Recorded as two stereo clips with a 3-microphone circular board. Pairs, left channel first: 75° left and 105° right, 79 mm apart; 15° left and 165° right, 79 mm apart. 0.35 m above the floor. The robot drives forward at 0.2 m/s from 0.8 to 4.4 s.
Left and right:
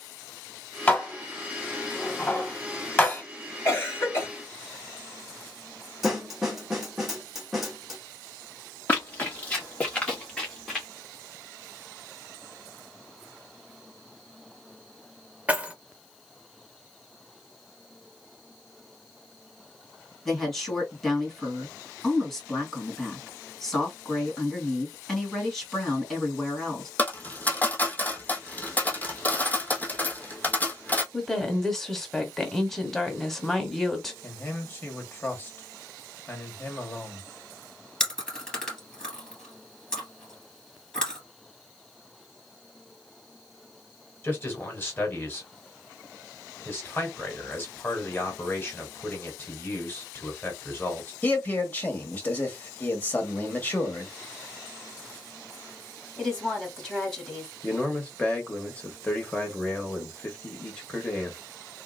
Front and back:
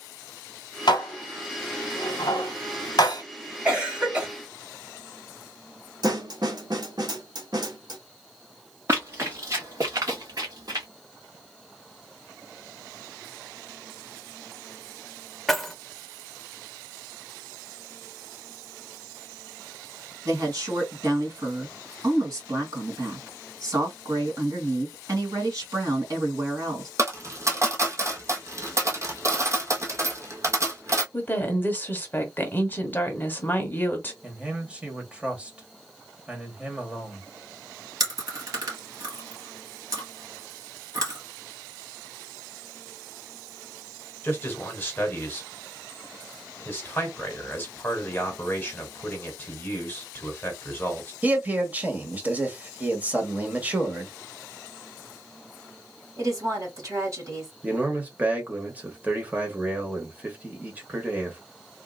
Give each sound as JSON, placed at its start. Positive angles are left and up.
{"t": 0.9, "sound": "dishes clattering", "azimuth_deg": 10, "distance_m": 1.6}
{"t": 3.6, "sound": "a cough", "azimuth_deg": 120, "distance_m": 2.5}
{"t": 6.0, "sound": "a snare drum", "azimuth_deg": 170, "distance_m": 1.1}
{"t": 8.9, "sound": "running footsteps", "azimuth_deg": 140, "distance_m": 2.5}
{"t": 15.5, "sound": "keys jangling", "azimuth_deg": -75, "distance_m": 0.6}
{"t": 20.2, "sound": "a woman speaking", "azimuth_deg": 160, "distance_m": 2.5}
{"t": 27.0, "sound": "a dropped coin", "azimuth_deg": 145, "distance_m": 1.3}
{"t": 31.1, "sound": "a woman speaking", "azimuth_deg": -5, "distance_m": 1.0}
{"t": 34.2, "sound": "a man speaking", "azimuth_deg": 125, "distance_m": 1.4}
{"t": 38.0, "sound": "chewing", "azimuth_deg": 155, "distance_m": 2.5}
{"t": 44.2, "sound": "a man speaking", "azimuth_deg": 50, "distance_m": 1.6}
{"t": 51.2, "sound": "a man speaking", "azimuth_deg": 130, "distance_m": 1.3}
{"t": 56.2, "sound": "a woman speaking", "azimuth_deg": 155, "distance_m": 2.0}
{"t": 57.6, "sound": "a man speaking", "azimuth_deg": 135, "distance_m": 1.1}